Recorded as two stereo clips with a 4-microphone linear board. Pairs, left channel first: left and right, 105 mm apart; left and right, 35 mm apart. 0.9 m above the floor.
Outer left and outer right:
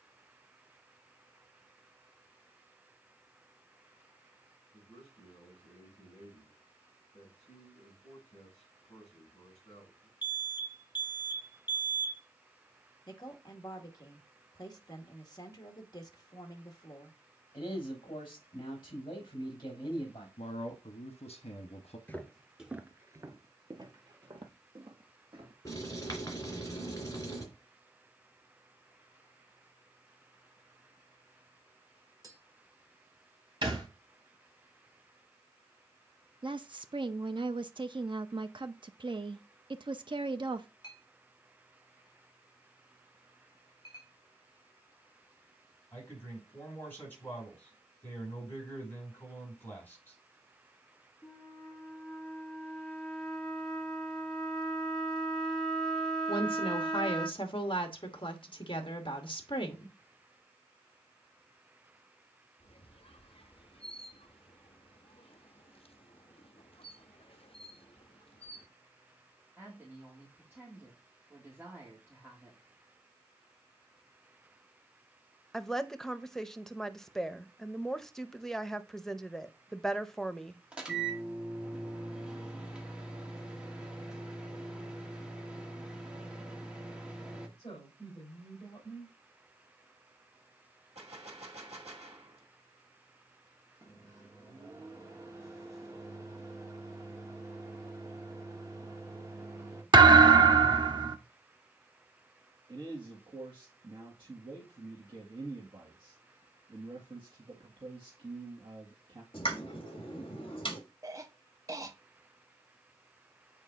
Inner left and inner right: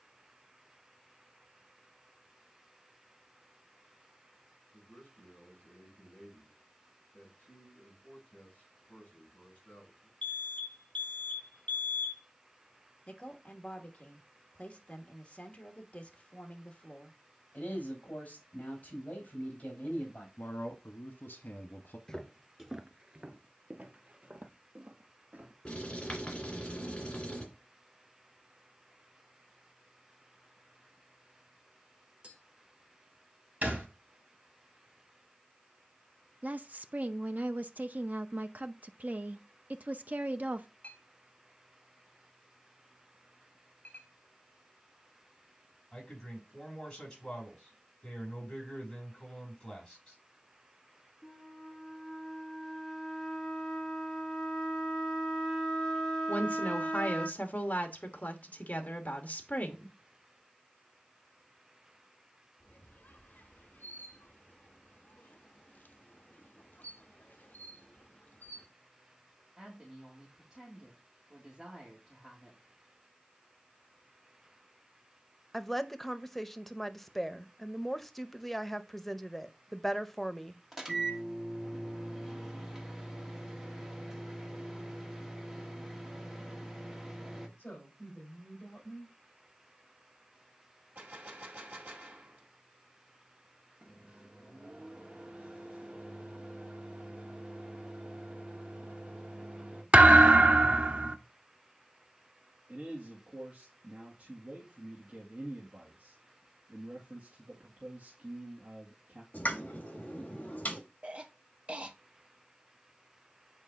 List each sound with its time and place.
4.7 s a man speaking: 40° left (ahead or behind), 6 m
10.2 s an alarm: 40° left (ahead or behind), 0.9 m
13.1 s a woman speaking: 40° left (ahead or behind), 1.4 m
17.5 s a man speaking: 50° left (ahead or behind), 4 m
20.4 s a man speaking: 75° left (ahead or behind), 1.0 m
22.1 s footsteps: 15° left (ahead or behind), 0.9 m; by 25.5 s 55° right (ahead or behind), 2.5 m
25.6 s writing: 35° left (ahead or behind), 2.5 m
32.2 s tapping: 35° right (ahead or behind), 1.5 m
33.6 s a thud: 45° right (ahead or behind), 2.5 m
36.4 s a woman speaking: 50° right (ahead or behind), 0.6 m
40.8 s a clink: 45° left (ahead or behind), 3.5 m
45.9 s a man speaking: 20° left (ahead or behind), 6 m
51.2 s a flute: 5° left (ahead or behind), 1.7 m
56.3 s a woman speaking: 50° left (ahead or behind), 1.1 m
62.6 s a squeak: 65° left (ahead or behind), 0.7 m
69.6 s a woman speaking: 20° right (ahead or behind), 2 m
75.5 s a woman speaking: 5° left (ahead or behind), 0.6 m
80.7 s a microwave: 10° right (ahead or behind), 1.4 m
87.6 s a woman speaking: 45° left (ahead or behind), 4 m
91.0 s a gunshot: 75° right (ahead or behind), 1.9 m
93.8 s a microwave: 35° right (ahead or behind), 1.5 m
99.9 s a thud: 45° right (ahead or behind), 0.6 m
102.7 s a man speaking: 45° right (ahead or behind), 1.6 m
109.3 s a pop: 55° left (ahead or behind), 1.6 m
111.0 s a cough: 30° right (ahead or behind), 0.9 m